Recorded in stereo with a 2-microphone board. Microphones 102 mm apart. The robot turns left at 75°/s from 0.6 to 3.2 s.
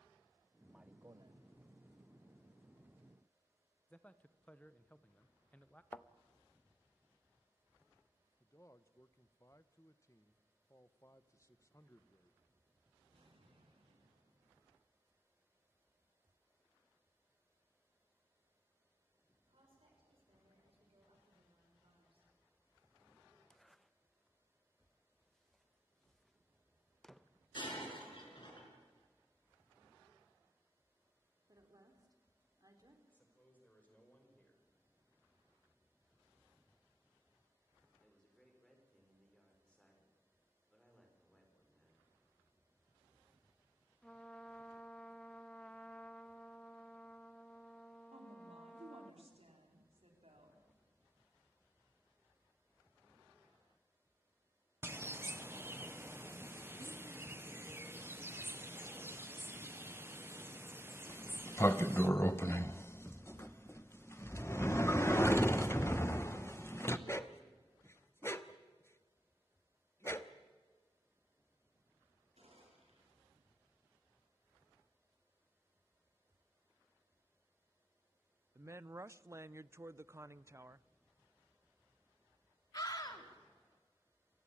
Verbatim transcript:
Maricona. Zeppa took pleasure in helping them, and at last... The dogs, working five to a team, haul five to six hundred weight. But at last, I jumped. Suppose there is no one here. There was a great red thing in the yard beside it, but I like the white one now. Oh, Mama, you understand, said Bella. Pocket door opening. The men rushed Lanyard toward the conning tower.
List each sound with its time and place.
0.6 s a man speaking: 5° left, 0.6 m; by 1.4 s 55° right, 0.6 m
3.9 s a man speaking: 15° left (ahead or behind), 0.8 m
5.9 s a thud: 20° left (ahead or behind), 0.7 m
8.4 s a man speaking: 30° left (ahead or behind), 1.0 m
13.1 s an explosion: 65° right (ahead or behind), 4 m
19.4 s a woman speaking: 65° right (ahead or behind), 6 m
23.5 s a zipper: 5° left (ahead or behind), 0.6 m
27.5 s breaking glass: 50° left (ahead or behind), 5.5 m
31.5 s a woman speaking: 35° right (ahead or behind), 3.5 m
33.1 s a man speaking: 15° left (ahead or behind), 5 m
38.0 s a man speaking: 10° left (ahead or behind), 6 m
44.0 s a trumpet: 10° left (ahead or behind), 0.9 m
48.1 s a woman speaking: 75° right (ahead or behind), 4.5 m
54.8 s a bird: 25° right (ahead or behind), 0.7 m
61.1 s a sliding door: 25° left (ahead or behind), 0.9 m
67.1 s a dog barking: 25° left (ahead or behind), 1.0 m
72.4 s a gunshot: 80° right, 7 m
78.5 s a woman speaking: 25° right (ahead or behind), 0.5 m
82.7 s a scream: 40° left (ahead or behind), 3 m